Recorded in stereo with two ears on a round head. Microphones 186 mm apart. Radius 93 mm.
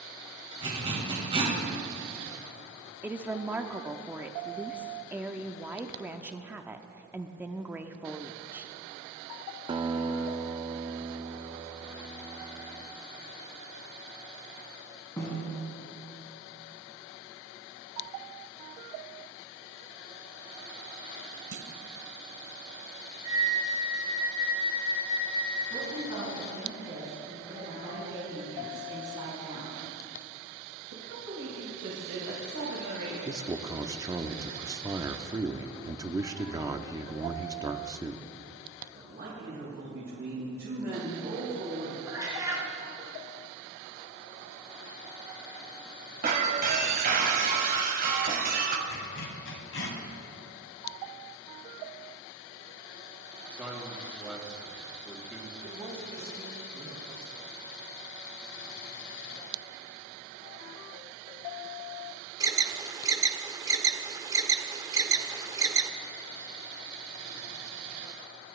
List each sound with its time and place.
0.6 s a zipper: 25° right (ahead or behind), 3 m
3.0 s a woman speaking: 10° right (ahead or behind), 0.6 m
9.7 s a guitar: 25° right (ahead or behind), 0.7 m
15.2 s a snare drum: 15° left (ahead or behind), 4 m
21.5 s a clunk: 70° right (ahead or behind), 1.0 m
23.2 s a flute: 20° right (ahead or behind), 5 m
25.7 s a woman speaking: 20° right (ahead or behind), 5 m
30.9 s a woman speaking: 75° right (ahead or behind), 3 m
33.3 s a man speaking: 15° right (ahead or behind), 0.6 m
38.9 s a man speaking: 45° right (ahead or behind), 6 m
42.1 s a cat meowing: 15° right (ahead or behind), 2.5 m
46.2 s breaking glass: 45° right (ahead or behind), 1.7 m
48.9 s a zipper: 65° left (ahead or behind), 2.5 m
53.5 s a man speaking: 5° right (ahead or behind), 3 m
55.6 s a man speaking: 30° right (ahead or behind), 4 m
62.4 s an alarm: 20° right (ahead or behind), 0.7 m